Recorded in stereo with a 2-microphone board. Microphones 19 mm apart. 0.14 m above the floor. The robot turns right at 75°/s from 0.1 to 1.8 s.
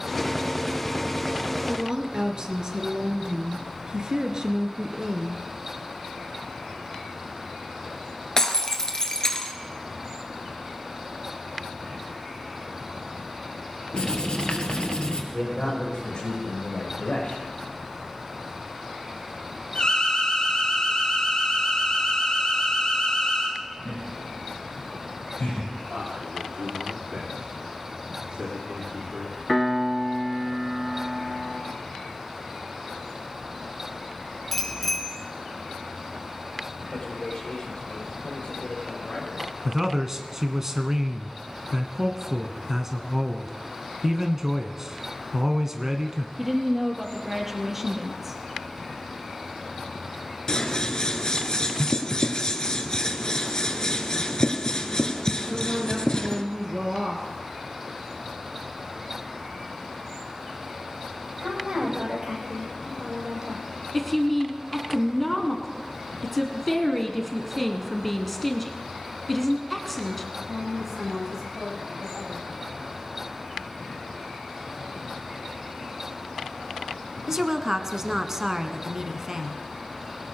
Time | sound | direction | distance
1.7 | a woman speaking | 45° right (ahead or behind) | 1.7 m
8.4 | breaking glass | 30° left (ahead or behind) | 1.4 m
13.9 | writing | 60° left (ahead or behind) | 2.0 m
15.3 | a man speaking | 55° left (ahead or behind) | 8.5 m
19.8 | an alarm | 55° left (ahead or behind) | 3 m
23.9 | laughter | 55° left (ahead or behind) | 9.5 m
25.9 | a man speaking | 75° right (ahead or behind) | 5 m
29.5 | a piano | 10° left (ahead or behind) | 1.6 m
34.5 | a bicycle bell | 5° left (ahead or behind) | 3 m
36.9 | a man speaking | 60° left (ahead or behind) | 5.5 m
39.6 | a man speaking | 20° right (ahead or behind) | 1.1 m
46.4 | a woman speaking | 15° right (ahead or behind) | 3.5 m
50.5 | scissors | 45° left (ahead or behind) | 1.0 m
55.5 | a woman speaking | 15° right (ahead or behind) | 2.5 m
61.4 | a woman speaking | 35° right (ahead or behind) | 7.5 m
63.9 | a woman speaking | 5° left (ahead or behind) | 1.3 m
70.4 | a woman speaking | 10° right (ahead or behind) | 9.5 m
77.3 | a woman speaking | 25° right (ahead or behind) | 1.1 m